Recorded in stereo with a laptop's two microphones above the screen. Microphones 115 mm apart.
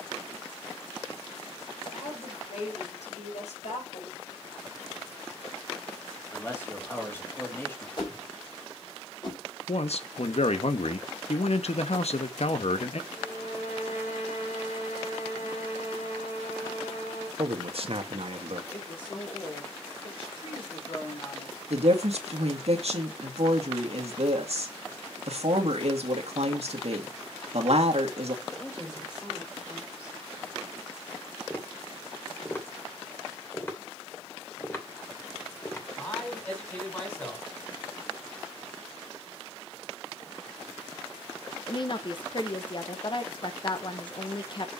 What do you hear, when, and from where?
1.9 s a woman speaking: 75° left (ahead or behind), 4.5 m
6.3 s a man speaking: 20° left (ahead or behind), 2 m
8.0 s a whoosh: 45° left (ahead or behind), 4 m
9.7 s a man speaking: 65° left (ahead or behind), 1.0 m
13.1 s a violin: 75° left (ahead or behind), 5 m
17.4 s a man speaking: 55° right (ahead or behind), 1.5 m
18.7 s a woman speaking: 55° left (ahead or behind), 3.5 m
21.7 s a woman speaking: 65° right (ahead or behind), 1.9 m
28.4 s a woman speaking: 20° left (ahead or behind), 3.5 m
31.5 s tapping: 20° left (ahead or behind), 2.5 m
36.0 s a man speaking: 20° left (ahead or behind), 4 m
41.7 s a woman speaking: 45° left (ahead or behind), 1.0 m